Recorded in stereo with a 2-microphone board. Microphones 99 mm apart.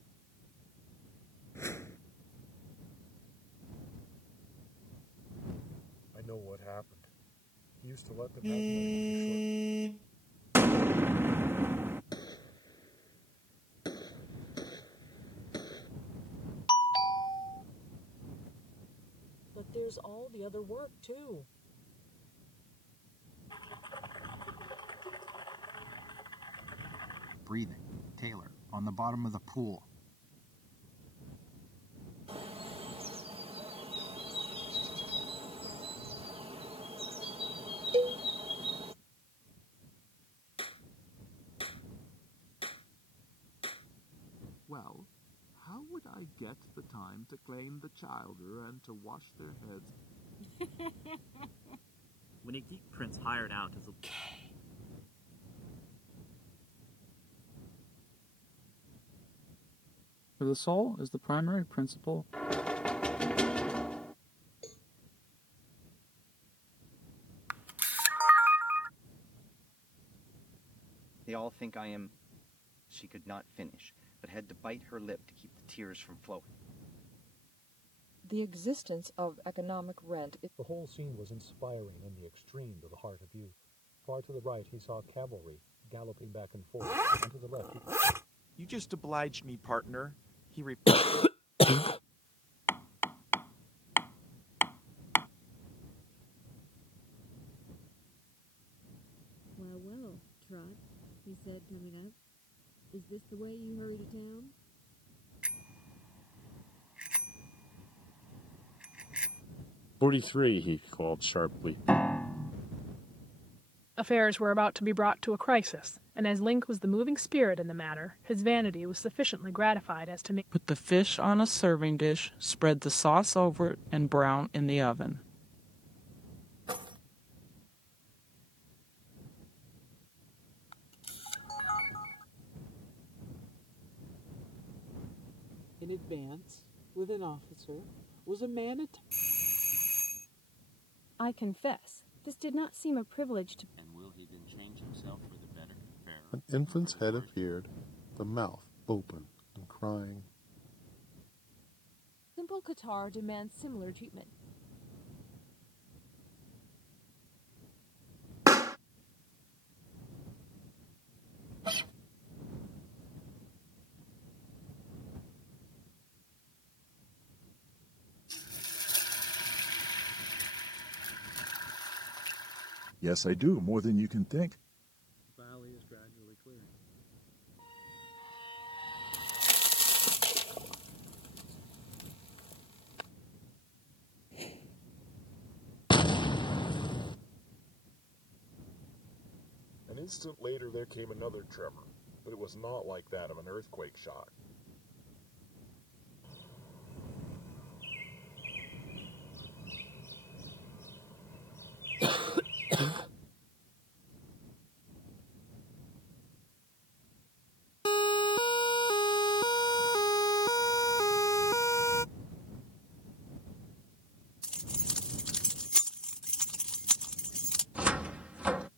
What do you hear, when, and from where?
1.6 s a whoosh: 25° left (ahead or behind)
6.1 s a man speaking: 35° left (ahead or behind)
8.4 s a phone buzzing: 5° right (ahead or behind)
10.6 s an explosion: 25° right (ahead or behind)
12.1 s a gunshot: 45° left (ahead or behind)
16.7 s a doorbell: 55° left (ahead or behind)
19.6 s a woman speaking: 90° left
23.5 s typing on a keyboard: 45° left (ahead or behind)
27.5 s a man speaking: 40° right (ahead or behind)
32.3 s a bird: 75° right (ahead or behind)
37.9 s a cowbell: 70° right (ahead or behind)
40.6 s a clap: 70° left (ahead or behind)
44.7 s a man speaking: 50° left (ahead or behind)
50.4 s laughter: 90° left
52.4 s a man speaking: 25° left (ahead or behind)
54.0 s whispering: 5° right (ahead or behind)
60.4 s a man speaking: 45° left (ahead or behind)
62.3 s knocking: 10° left (ahead or behind)
64.6 s a cowbell: 80° left
67.5 s a camera shutter: 20° right (ahead or behind)
71.3 s a man speaking: 10° right (ahead or behind)
78.2 s a woman speaking: 70° right (ahead or behind)
80.6 s a man speaking: 80° right
86.8 s a zipper: 30° right (ahead or behind)
88.6 s a man speaking: centre (ahead or behind)
90.9 s a cough: 75° left (ahead or behind)
92.7 s hammering: 20° left (ahead or behind)
99.6 s a woman speaking: 55° left (ahead or behind)
105.4 s a bicycle bell: 10° right (ahead or behind)
110.0 s a man speaking: 60° left (ahead or behind)
111.9 s a piano: 10° left (ahead or behind)
114.0 s a woman speaking: 10° right (ahead or behind)
120.5 s a woman speaking: 5° right (ahead or behind)
126.7 s keys jangling: 50° right (ahead or behind)
130.7 s a camera shutter: 80° left
135.8 s a woman speaking: 80° right
139.1 s a doorbell: 5° left (ahead or behind)
141.2 s a woman speaking: 65° left (ahead or behind)
143.8 s a man speaking: 50° right (ahead or behind)
146.3 s a man speaking: 50° left (ahead or behind)
152.4 s a woman speaking: 60° left (ahead or behind)
158.5 s a pop: 35° right (ahead or behind)
161.7 s a guitar: 50° right (ahead or behind)
168.3 s frying: 45° left (ahead or behind)
173.0 s a man speaking: 35° right (ahead or behind)
175.3 s a man speaking: 55° left (ahead or behind)
177.6 s a squeak: 60° left (ahead or behind)
179.1 s a crack: 70° left (ahead or behind)
184.3 s a whoosh: 90° left
185.9 s an explosion: 55° left (ahead or behind)
189.9 s a man speaking: 45° left (ahead or behind)
196.2 s a bird: 25° left (ahead or behind)
202.0 s a cough: 55° right (ahead or behind)
207.8 s a siren: 60° left (ahead or behind); by 212.1 s 30° left (ahead or behind)
214.4 s keys jangling: 10° left (ahead or behind)
217.8 s a cupboard door: 15° right (ahead or behind)